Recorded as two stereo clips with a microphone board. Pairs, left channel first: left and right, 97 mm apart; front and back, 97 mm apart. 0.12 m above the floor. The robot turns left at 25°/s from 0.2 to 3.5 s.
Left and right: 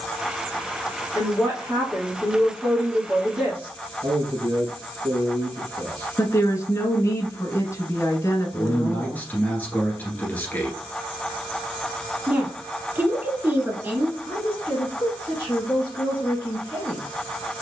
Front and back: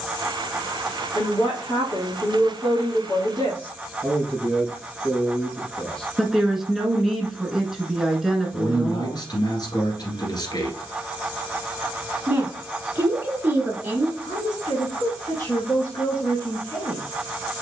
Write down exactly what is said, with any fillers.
And what happens when you are floating before the disk? Oh, to be very depressed. But there is no need for it to be identical. We're lost in Asgard attempted escape. Now, can you conceive of any artist that a quick picture of those girls working together?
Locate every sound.
1.1 s a woman speaking: 25° left, 2.5 m; by 3.8 s 35° right, 2.5 m
4.0 s a man speaking: 75° right, 1.8 m
6.2 s a woman speaking: 100° left, 1.4 m
8.5 s a man speaking: 20° left, 1.7 m
12.3 s a woman speaking: 140° right, 1.5 m
14.3 s a woman speaking: 35° left, 1.5 m